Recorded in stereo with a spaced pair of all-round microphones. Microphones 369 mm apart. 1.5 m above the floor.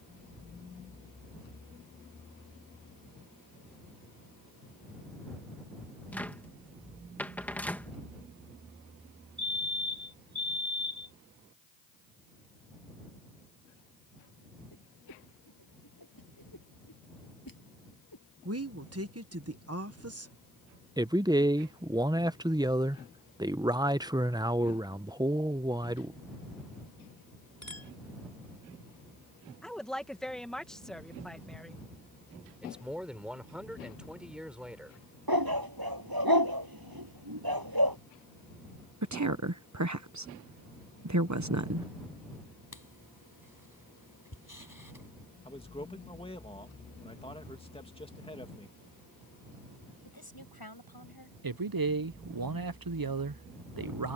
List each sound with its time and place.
6.1 s a cupboard door: 5° left (ahead or behind)
9.4 s a fire alarm: 50° right (ahead or behind)
14.7 s a whoosh: 65° left (ahead or behind)
18.4 s a woman speaking: 40° right (ahead or behind)
21.0 s a man speaking: 10° right (ahead or behind)
27.6 s a clink: 45° left (ahead or behind)
29.6 s a woman speaking: centre (ahead or behind)
32.6 s a man speaking: centre (ahead or behind)
35.3 s a dog barking: 70° right (ahead or behind)
39.0 s a woman speaking: 50° right (ahead or behind)
42.7 s writing: 55° left (ahead or behind)
45.5 s a man speaking: 15° left (ahead or behind)
50.0 s a woman speaking: 80° left
51.4 s a man speaking: 65° right (ahead or behind)